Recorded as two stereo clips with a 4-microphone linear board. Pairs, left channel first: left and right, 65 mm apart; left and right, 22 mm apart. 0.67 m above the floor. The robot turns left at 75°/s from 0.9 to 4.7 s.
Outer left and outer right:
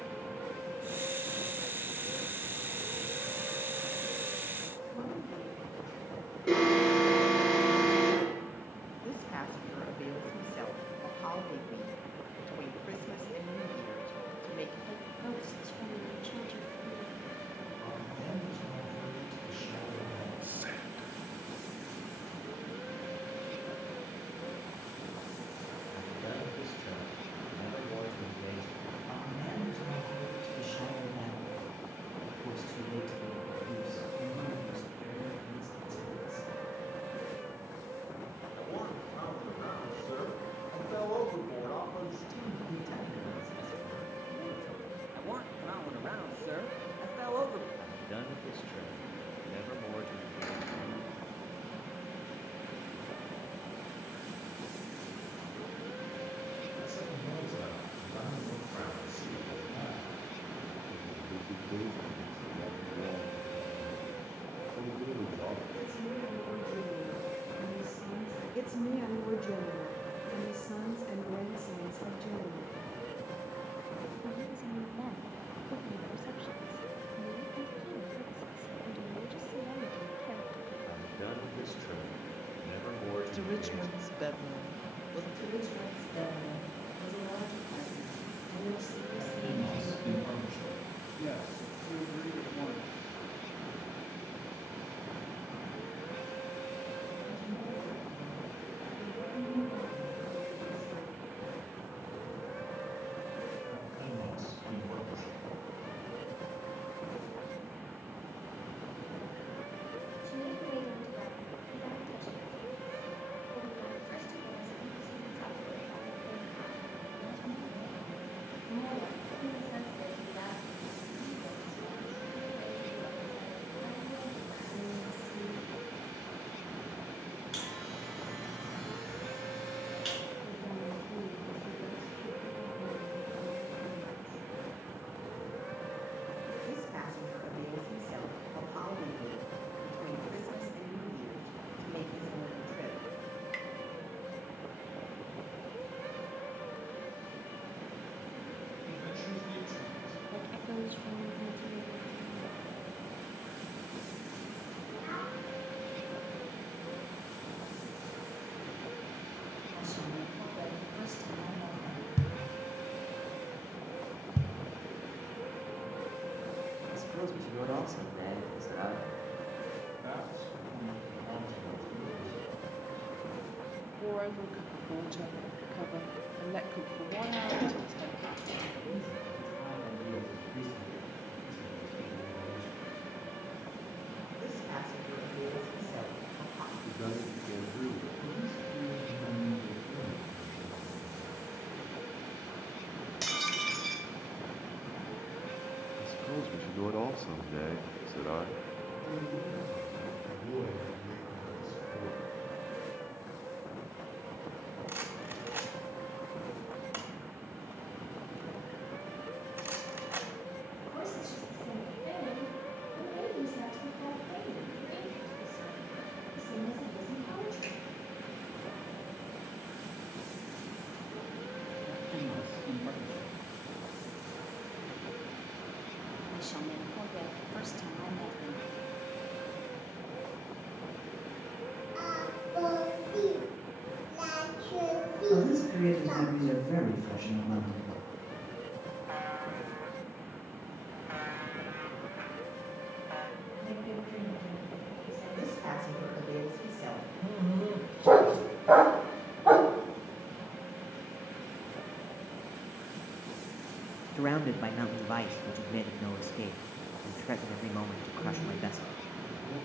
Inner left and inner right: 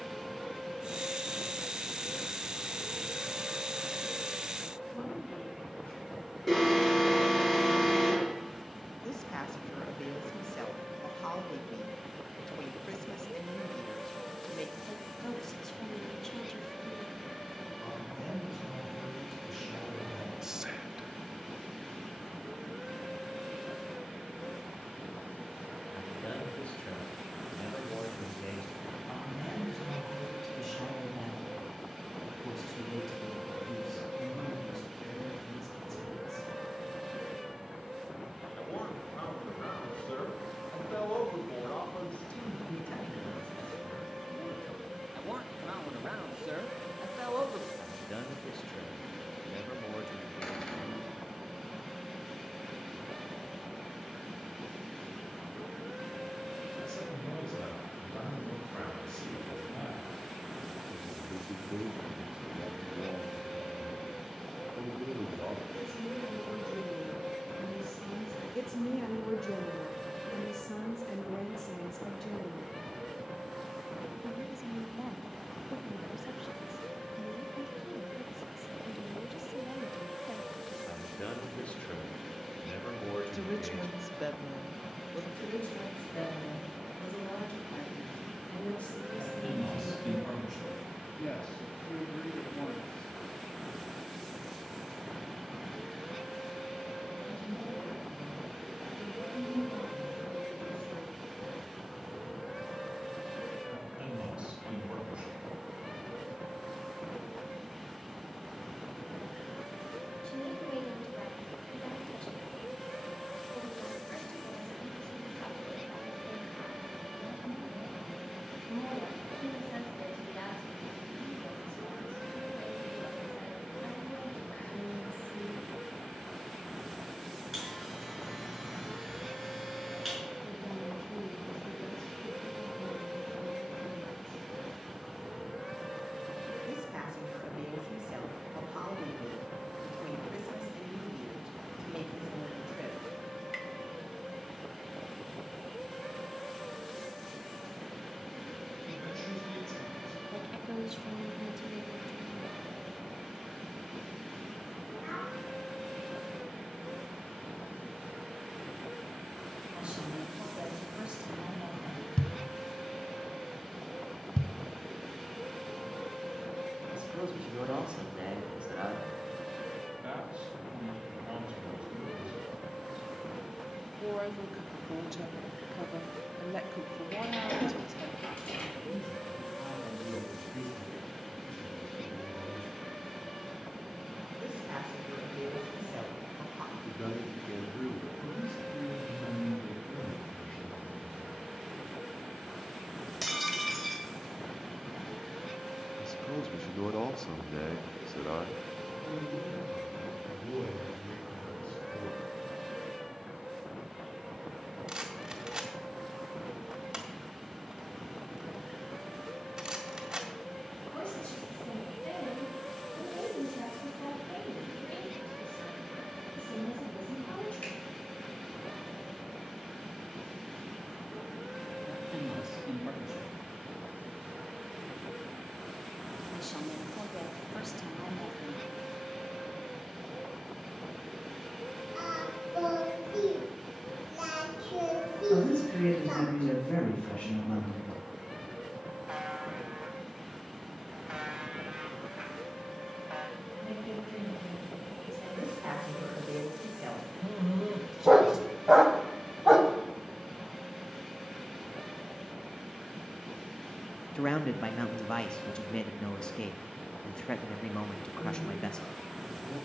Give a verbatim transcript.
This passenger avails himself of holiday week between Christmas and New Year's to make posts from the enchanted fruit. Um, then he's contrary to the shadow of heaven. Santa. At the bell of his church, never board his gate. A man who's contrary to the shadow of heaven. Before it's too late to use moons, bare instances. I wanted to travel around, sir. I fell overboard off those steam containers. I weren't prowling around, sir. I fell over. I'm done with this trip. Nevermore to reveal to you. It's like a noise level. I'm running to look around to see if there's a map. There's a big, big building with a white wall in front of it. Oh, really, Doc? It's me, I'm Virginia. And the sons... It's me, I'm Virginia. And the sons and grandsons of Jenny. The word is among men, quickening perceptions, new and keener purposes, and religious solemnity of character. I'm done with this trip. Nevermore to... To Richmond's bedroom was a... To Richmond's bedroom was a large apartment, and in the same... At Pinmoss, in partnership. Yes, we agreed at once. Much more therefore, after loving and buying before being sold. At Pinmoss, in partnership. To make a way down to Bradford without touching the campus. Having gone first to get as deep as human possible inside of Bangkok. Much more therefore. Moreover, human sensibility without taking unusual response to the way to the other side of Atlantic. Currency. For down trade is the best trip to heaven in all things. This passenger avails himself of holiday week between Christmas and New Year's to make his northern trip. Adventures the Excellent. Like echoes from an antenatal dream. I shall make Papa the first time I met him. I suppose we should go out someday, said I. Perhaps when you can counsel those nervous times. Pour over a cup of water, cover, and let cook for one hour until tender. Winter is the time ideal for the priesthood, especially those who hold those. This passenger avails himself of hot. Begun it began early. For this appears an unusual turn in our champagne. I suppose we should go at all someday, said I. In the wintertime, the boy has yet to have his sport. Of course, it's just the same thing. When the babies have to be called baby, grief has to be sung for, the same as it is in poetry. At Pinmoss, in partnership. I shall never forget the first time I met him. Oh, this creative series are very fresh and abundant. Make good dreams, Jonathan, he said. This passenger avails himself. Surrounded by mountains of ice which admit of no escape, and threaten every moment to crush my vessel.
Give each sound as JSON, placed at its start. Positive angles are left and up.
{"t": 4.8, "sound": "a woman speaking", "side_deg": 75, "distance_m": 4.5}
{"t": 6.5, "sound": "an alarm", "side_deg": 10, "distance_m": 6.0}
{"t": 9.0, "sound": "a woman speaking", "side_deg": 25, "distance_m": 1.2}
{"t": 14.9, "sound": "a woman speaking", "side_deg": 20, "distance_m": 1.5}
{"t": 17.8, "sound": "a man speaking", "side_deg": 10, "distance_m": 6.5}
{"t": 20.4, "sound": "whispering", "side_deg": -30, "distance_m": 0.5}
{"t": 25.9, "sound": "a man speaking", "side_deg": 65, "distance_m": 2.0}
{"t": 29.1, "sound": "a man speaking", "side_deg": 10, "distance_m": 4.5}
{"t": 34.2, "sound": "a man speaking", "side_deg": 10, "distance_m": 6.0}
{"t": 38.6, "sound": "a man speaking", "side_deg": 80, "distance_m": 2.5}
{"t": 42.7, "sound": "a man speaking", "side_deg": 75, "distance_m": 3.0}
{"t": 45.1, "sound": "a man speaking", "side_deg": -40, "distance_m": 0.8}
{"t": 47.8, "sound": "a man speaking", "side_deg": 20, "distance_m": 0.5}
{"t": 50.4, "sound": "a cupboard door", "side_deg": 50, "distance_m": 2.5}
{"t": 56.8, "sound": "a man speaking", "side_deg": 40, "distance_m": 5.0}
{"t": 60.9, "sound": "a man speaking", "side_deg": -40, "distance_m": 1.1}
{"t": 65.7, "sound": "a woman speaking", "side_deg": 25, "distance_m": 3.0}
{"t": 68.5, "sound": "a woman speaking", "side_deg": 15, "distance_m": 0.9}
{"t": 74.2, "sound": "a woman speaking", "side_deg": -15, "distance_m": 0.7}
{"t": 80.9, "sound": "a man speaking", "side_deg": 70, "distance_m": 1.6}
{"t": 83.3, "sound": "a woman speaking", "side_deg": -5, "distance_m": 0.7}
{"t": 85.3, "sound": "a woman speaking", "side_deg": 80, "distance_m": 4.0}
{"t": 89.1, "sound": "a man speaking", "side_deg": 20, "distance_m": 5.0}
{"t": 91.2, "sound": "a man speaking", "side_deg": 35, "distance_m": 1.4}
{"t": 97.1, "sound": "a woman speaking", "side_deg": 75, "distance_m": 5.5}
{"t": 103.7, "sound": "a man speaking", "side_deg": -45, "distance_m": 4.5}
{"t": 110.2, "sound": "a woman speaking", "side_deg": 45, "distance_m": 2.5}
{"t": 117.1, "sound": "a woman speaking", "side_deg": -60, "distance_m": 3.5}
{"t": 118.7, "sound": "a woman speaking", "side_deg": 65, "distance_m": 5.0}
{"t": 124.5, "sound": "a woman speaking", "side_deg": 70, "distance_m": 2.0}
{"t": 127.5, "sound": "a buzzer", "side_deg": 0, "distance_m": 5.0}
{"t": 130.4, "sound": "a woman speaking", "side_deg": 35, "distance_m": 1.0}
{"t": 136.7, "sound": "a woman speaking", "side_deg": -35, "distance_m": 1.3}
{"t": 143.5, "sound": "tapping", "side_deg": 0, "distance_m": 1.1}
{"t": 148.8, "sound": "a man speaking", "side_deg": 20, "distance_m": 5.5}
{"t": 150.3, "sound": "a woman speaking", "side_deg": -30, "distance_m": 0.7}
{"t": 155.0, "sound": "a child speaking", "side_deg": 20, "distance_m": 5.0}
{"t": 159.7, "sound": "a woman speaking", "side_deg": -50, "distance_m": 4.0}
{"t": 162.2, "sound": "a thud", "side_deg": 45, "distance_m": 0.7}
{"t": 166.9, "sound": "a man speaking", "side_deg": -60, "distance_m": 2.0}
{"t": 170.0, "sound": "a man speaking", "side_deg": -50, "distance_m": 4.0}
{"t": 174.0, "sound": "a woman speaking", "side_deg": -15, "distance_m": 1.0}
{"t": 177.1, "sound": "typing on a keyboard", "side_deg": 85, "distance_m": 5.5}
{"t": 178.8, "sound": "a man speaking", "side_deg": 85, "distance_m": 6.5}
{"t": 184.4, "sound": "a woman speaking", "side_deg": -50, "distance_m": 2.0}
{"t": 186.8, "sound": "a man speaking", "side_deg": 40, "distance_m": 1.7}
{"t": 188.2, "sound": "a man speaking", "side_deg": 80, "distance_m": 6.5}
{"t": 193.2, "sound": "dishes clattering", "side_deg": 0, "distance_m": 1.7}
{"t": 196.0, "sound": "a man speaking", "side_deg": 20, "distance_m": 0.6}
{"t": 199.0, "sound": "a man speaking", "side_deg": 80, "distance_m": 6.5}
{"t": 204.9, "sound": "a rattle", "side_deg": -35, "distance_m": 1.8}
{"t": 210.7, "sound": "a woman speaking", "side_deg": 80, "distance_m": 5.5}
{"t": 217.6, "sound": "a finger snap", "side_deg": 80, "distance_m": 6.0}
{"t": 221.9, "sound": "a man speaking", "side_deg": -25, "distance_m": 1.1}
{"t": 226.3, "sound": "a woman speaking", "side_deg": 0, "distance_m": 1.2}
{"t": 231.9, "sound": "singing", "side_deg": -15, "distance_m": 3.0}
{"t": 235.3, "sound": "a man speaking", "side_deg": 70, "distance_m": 5.0}
{"t": 239.1, "sound": "a buzzer", "side_deg": -35, "distance_m": 1.2}
{"t": 243.4, "sound": "a woman speaking", "side_deg": 15, "distance_m": 4.5}
{"t": 245.4, "sound": "a woman speaking", "side_deg": -50, "distance_m": 2.5}
{"t": 247.2, "sound": "a dog barking", "side_deg": -25, "distance_m": 1.2}
{"t": 254.2, "sound": "a man speaking", "side_deg": 40, "distance_m": 0.7}
{"t": 258.2, "sound": "a man speaking", "side_deg": 85, "distance_m": 5.5}